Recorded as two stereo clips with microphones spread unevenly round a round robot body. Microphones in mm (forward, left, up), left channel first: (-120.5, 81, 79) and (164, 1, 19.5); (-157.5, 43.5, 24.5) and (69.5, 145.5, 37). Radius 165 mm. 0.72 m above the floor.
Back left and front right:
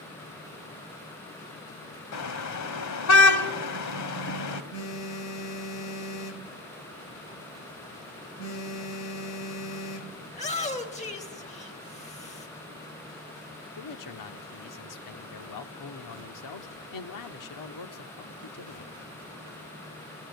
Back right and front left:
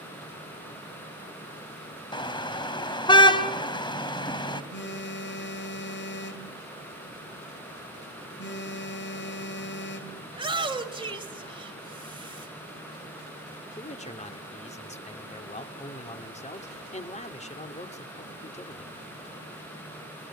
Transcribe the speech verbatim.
Are not at ease and spending their wealth only on themselves and lavish it on works of public utility.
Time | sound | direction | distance
2.1 | a car horn | 130° left | 2.5 m
4.7 | a phone buzzing | 160° left | 3 m
10.3 | a shout | 95° left | 4.5 m
13.8 | a man speaking | 140° left | 1.9 m